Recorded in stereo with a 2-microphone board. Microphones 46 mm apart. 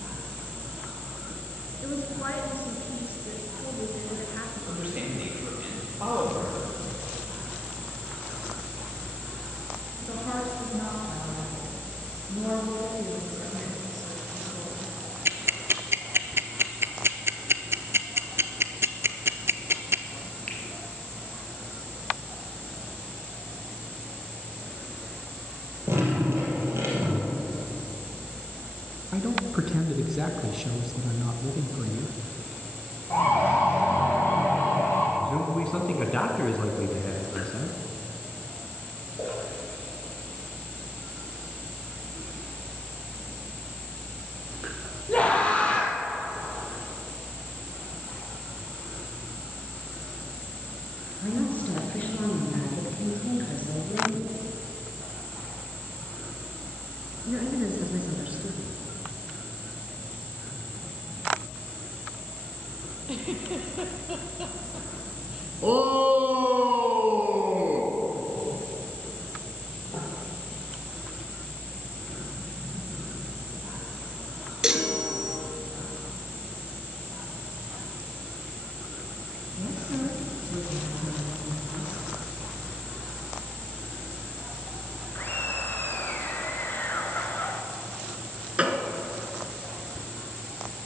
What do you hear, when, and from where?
1.8 s a woman speaking: 50° left (ahead or behind), 1.9 m
4.6 s a man speaking: 30° right (ahead or behind), 3.5 m
10.0 s a woman speaking: 5° left (ahead or behind), 2.5 m
15.2 s ticking: 70° right (ahead or behind), 0.6 m
20.5 s a finger snap: 30° left (ahead or behind), 2.5 m
25.9 s dripping: 70° right (ahead or behind), 4 m
29.1 s a man speaking: 10° right (ahead or behind), 1.1 m
33.1 s a siren: 60° left (ahead or behind), 6 m
35.2 s a man speaking: 20° left (ahead or behind), 1.0 m
39.2 s a splash: 30° left (ahead or behind), 5 m
45.1 s a scream: 25° left (ahead or behind), 3.5 m
51.2 s a woman speaking: 35° left (ahead or behind), 2.5 m
57.3 s a woman speaking: 30° right (ahead or behind), 1.8 m
63.1 s a giggle: 15° right (ahead or behind), 1.3 m
65.6 s a shout: 40° right (ahead or behind), 1.7 m
69.9 s knocking: 65° left (ahead or behind), 4 m
74.6 s a chime: 15° right (ahead or behind), 1.3 m
79.6 s a woman speaking: 25° right (ahead or behind), 1.8 m
85.2 s laughter: 50° left (ahead or behind), 1.6 m
88.6 s a gunshot: 25° right (ahead or behind), 1.5 m